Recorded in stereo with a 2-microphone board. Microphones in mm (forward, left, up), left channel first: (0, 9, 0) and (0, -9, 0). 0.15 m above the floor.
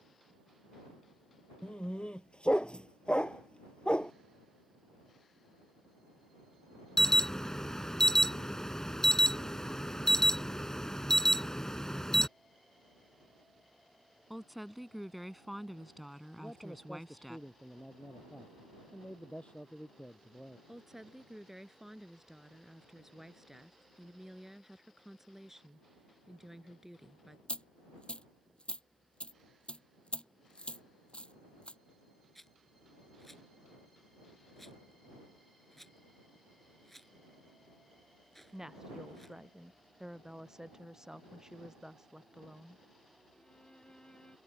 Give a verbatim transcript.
Old Sedley grew very fond of his daughter after his wife's death. From the magnetic hut and made the best shelter we could to boil. Old Sedley grew very fond of his daughter after his wife's death, and Amelia had her consolation in doing her duty, but nasty old dragon, Arabella said to herself when she was thus left alone.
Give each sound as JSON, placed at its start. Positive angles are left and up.
{"t": 1.6, "sound": "a dog barking", "side_deg": 60}
{"t": 7.0, "sound": "an alarm", "side_deg": 30}
{"t": 14.3, "sound": "a woman speaking", "side_deg": 0}
{"t": 16.4, "sound": "a man speaking", "side_deg": 75}
{"t": 20.7, "sound": "a woman speaking", "side_deg": -15}
{"t": 27.5, "sound": "a dropped coin", "side_deg": 85}
{"t": 32.4, "sound": "a rattle", "side_deg": 10}
{"t": 38.5, "sound": "a woman speaking", "side_deg": -25}
{"t": 43.3, "sound": "a violin", "side_deg": 45}